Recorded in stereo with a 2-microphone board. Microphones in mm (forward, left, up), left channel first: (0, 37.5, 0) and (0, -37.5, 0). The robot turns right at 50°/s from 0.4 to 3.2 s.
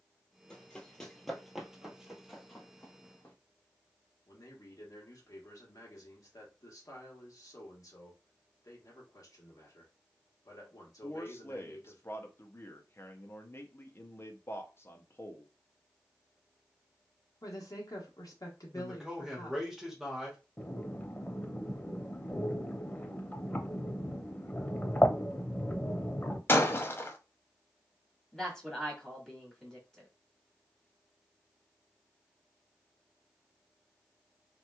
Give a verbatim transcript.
When they read in their newspapers and magazines that the style is so-and-so, they never question the matter, but at once Four obey the mandate of... brought up the rear, carrying an ornately inlaid box on poles. For the sake of respectability, the Kohen perhaps. raised his knife. That's what I call being vindictive.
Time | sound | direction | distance
0.5 | running footsteps | 10° left (ahead or behind) | 0.8 m
4.3 | a man speaking | 50° left (ahead or behind) | 1.3 m
11.0 | a man speaking | 35° left (ahead or behind) | 0.6 m
17.4 | a woman speaking | 55° left (ahead or behind) | 1.2 m
18.7 | a man speaking | 5° right (ahead or behind) | 1.2 m
20.6 | breathing | 25° left (ahead or behind) | 0.6 m
26.5 | breaking glass | 35° left (ahead or behind) | 0.5 m
28.3 | a man speaking | centre (ahead or behind) | 1.1 m